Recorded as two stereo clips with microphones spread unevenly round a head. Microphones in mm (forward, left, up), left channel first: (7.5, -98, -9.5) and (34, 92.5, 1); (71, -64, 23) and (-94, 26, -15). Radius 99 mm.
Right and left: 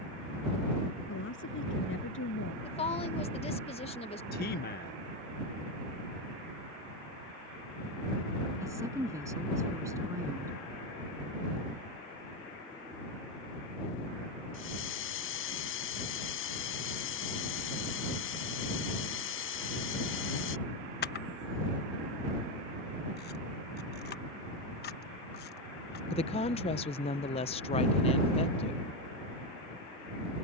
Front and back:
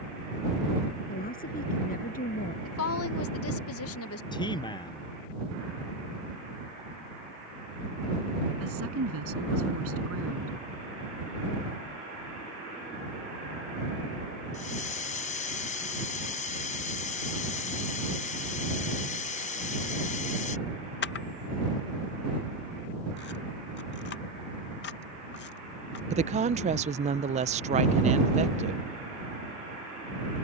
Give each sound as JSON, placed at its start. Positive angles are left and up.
{"t": 1.1, "sound": "a woman speaking", "azimuth_deg": -70}
{"t": 2.6, "sound": "a woman speaking", "azimuth_deg": -40}
{"t": 4.3, "sound": "a man speaking", "azimuth_deg": -100}
{"t": 8.6, "sound": "a woman speaking", "azimuth_deg": 160}
{"t": 14.5, "sound": "a hiss", "azimuth_deg": -80}
{"t": 21.0, "sound": "a camera shutter", "azimuth_deg": -60}
{"t": 26.1, "sound": "a woman speaking", "azimuth_deg": -160}